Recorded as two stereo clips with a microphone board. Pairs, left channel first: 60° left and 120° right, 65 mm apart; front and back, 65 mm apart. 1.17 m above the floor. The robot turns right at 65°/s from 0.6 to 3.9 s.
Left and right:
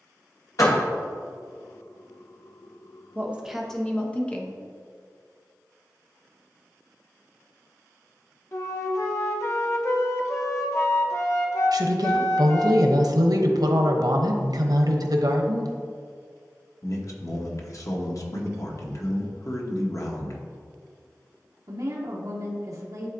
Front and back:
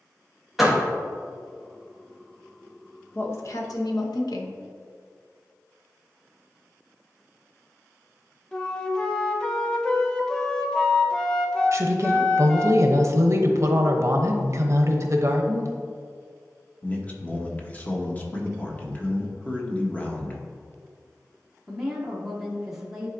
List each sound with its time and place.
0.6 s a door slam: 95° left, 1.2 m; by 0.8 s 110° left, 1.2 m
3.1 s a woman speaking: 60° right, 0.9 m; by 4.6 s 10° right, 0.9 m
8.5 s a flute: 70° left, 0.8 m
11.7 s a woman speaking: 135° right, 0.8 m
16.8 s a man speaking: 60° left, 1.0 m
21.7 s a woman speaking: 95° right, 1.0 m